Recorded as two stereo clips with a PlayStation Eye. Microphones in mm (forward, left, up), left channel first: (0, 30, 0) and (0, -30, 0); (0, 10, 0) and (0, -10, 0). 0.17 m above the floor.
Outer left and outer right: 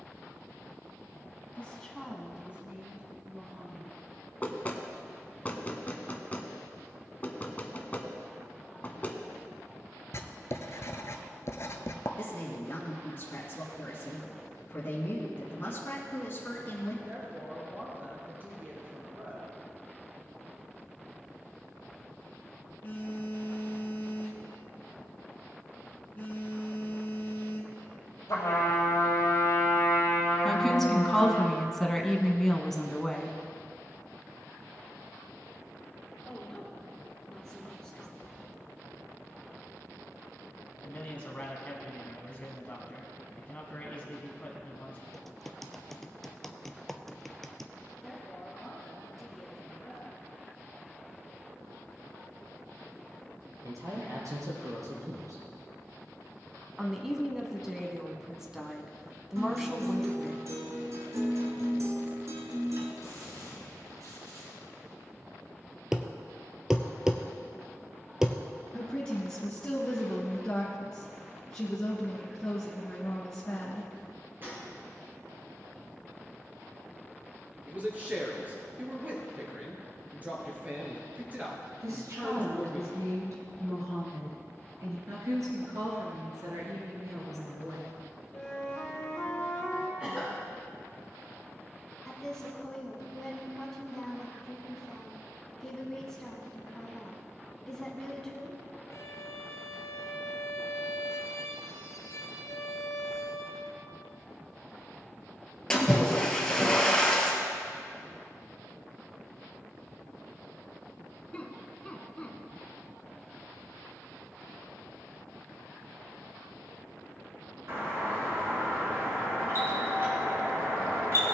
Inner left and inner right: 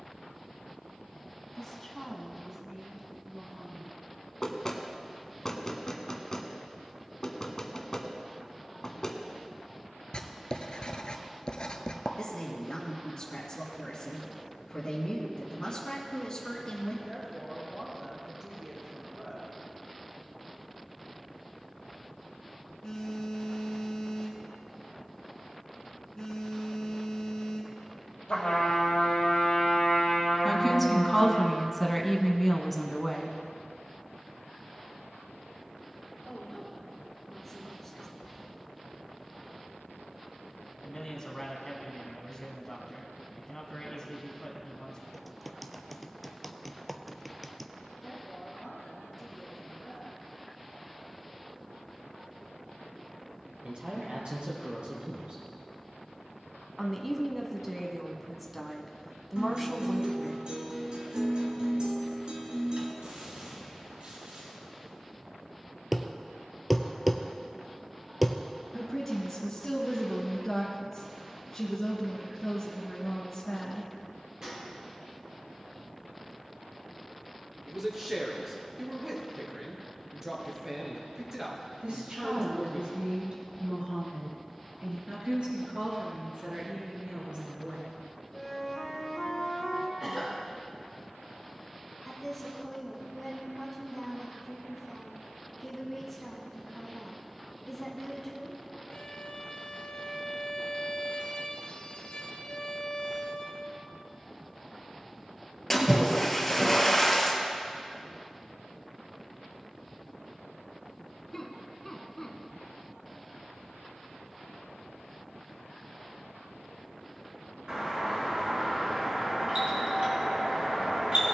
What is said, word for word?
This child was named Mohammed. This made the young muskrats look very silly, for they knew that the muskrat who is hurt in winter therefore Wamba continued to grow. Now Coonskin called for me and said our evening meal was underway. Oh no, not so much as that. The millions are rather heavy now, resumed the doctor. They cannot very easily be put in one spot. Therefore, Martha continued to grow. Entire absence of girls and plumes. On the evening of the day the old prince died, the marshal went away. Her prettiness was still visible in the darkness. She was opening and closing her enormous fan. It was at Sherry's. You were with Pickering. You dropped your fan and picked it up. This child was named Mohammed. Now Coonskin called for me and said our evening meal was underway. At this, Okoyo, who had been crouching down after her fan, gave a great start and cried out, "Is that really true?"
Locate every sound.
1.6 s a woman speaking: 25° left (ahead or behind), 1.4 m; by 4.0 s 50° right (ahead or behind), 3 m
4.4 s knocking: 25° left (ahead or behind), 1.1 m
10.1 s writing: 50° left (ahead or behind), 0.8 m
12.2 s a woman speaking: 30° left (ahead or behind), 2.0 m
17.1 s a woman speaking: 35° right (ahead or behind), 3 m
22.8 s a phone buzzing: 30° left (ahead or behind), 1.8 m
28.3 s a trumpet: 55° left (ahead or behind), 3 m
30.4 s a woman speaking: 5° left (ahead or behind), 1.3 m
36.2 s a woman speaking: 10° left (ahead or behind), 2.5 m
38.2 s keys jangling: 15° left (ahead or behind), 0.8 m
40.8 s a man speaking: 25° left (ahead or behind), 1.3 m
45.1 s typing on a keyboard: 5° left (ahead or behind), 0.6 m
48.0 s a woman speaking: centre (ahead or behind), 4 m
53.6 s a man speaking: 65° right (ahead or behind), 3.5 m
56.8 s a woman speaking: 10° right (ahead or behind), 1.2 m
59.4 s a guitar: 55° right (ahead or behind), 1.6 m
63.0 s a gunshot: 65° right (ahead or behind), 3 m
65.9 s a thud: 10° right (ahead or behind), 0.8 m
68.7 s a woman speaking: 10° left (ahead or behind), 1.9 m
74.4 s a gunshot: 35° right (ahead or behind), 3.5 m
77.7 s a man speaking: 30° right (ahead or behind), 3 m
81.8 s a woman speaking: 65° right (ahead or behind), 3.5 m
85.1 s a woman speaking: 60° right (ahead or behind), 2 m
88.3 s a flute: 15° left (ahead or behind), 2.5 m
90.0 s a cough: 20° right (ahead or behind), 2 m
92.0 s a woman speaking: 10° left (ahead or behind), 1.7 m
98.9 s a violin: 60° left (ahead or behind), 0.9 m
105.7 s a splash: 10° left (ahead or behind), 1.8 m
111.3 s laughter: 20° left (ahead or behind), 1.7 m
117.7 s a doorbell: 50° right (ahead or behind), 3.5 m